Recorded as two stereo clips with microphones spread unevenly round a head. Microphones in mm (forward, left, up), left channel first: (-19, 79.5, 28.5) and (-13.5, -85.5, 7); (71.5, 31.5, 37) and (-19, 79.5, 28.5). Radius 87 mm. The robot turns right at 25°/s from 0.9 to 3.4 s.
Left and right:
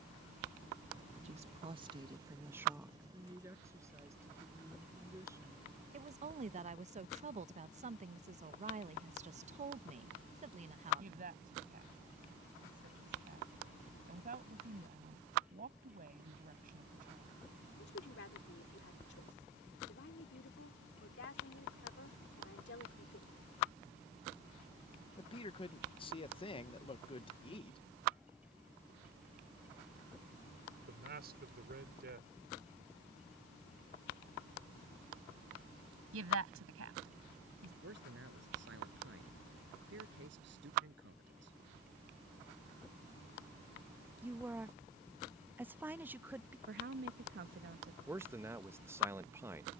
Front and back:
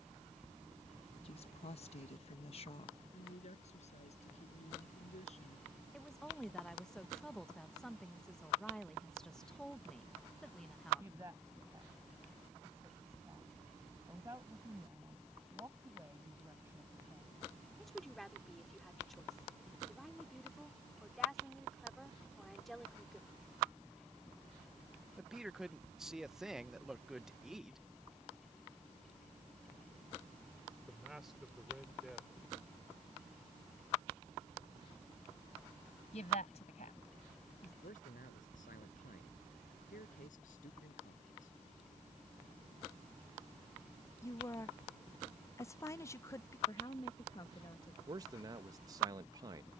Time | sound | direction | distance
1.2 | a woman speaking | 50° right | ?
3.1 | a woman speaking | 20° right | ?
5.9 | a woman speaking | 115° right | ?
11.0 | a woman speaking | 130° right | ?
17.8 | a woman speaking | 60° left | ?
25.2 | a man speaking | 85° left | ?
30.9 | a man speaking | 120° right | ?
36.1 | a woman speaking | 80° right | ?
37.8 | a man speaking | 55° right | ?
44.2 | a woman speaking | 50° right | ?
46.7 | a woman speaking | 90° right | ?
48.1 | a man speaking | 155° right | ?